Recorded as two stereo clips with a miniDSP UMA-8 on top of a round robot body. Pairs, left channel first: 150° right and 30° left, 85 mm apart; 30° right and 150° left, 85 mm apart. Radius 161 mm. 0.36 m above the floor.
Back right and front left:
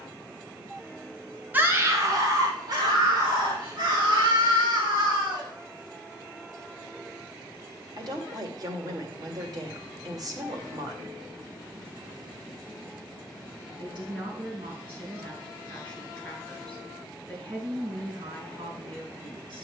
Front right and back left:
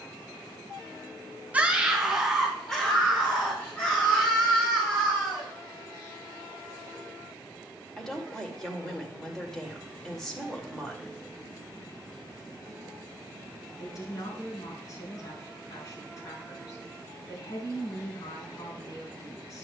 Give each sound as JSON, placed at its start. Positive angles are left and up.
{"t": 1.5, "sound": "a scream", "azimuth_deg": 90, "distance_m": 1.4}
{"t": 8.0, "sound": "a woman speaking", "azimuth_deg": 55, "distance_m": 2.5}
{"t": 13.8, "sound": "a woman speaking", "azimuth_deg": 15, "distance_m": 4.5}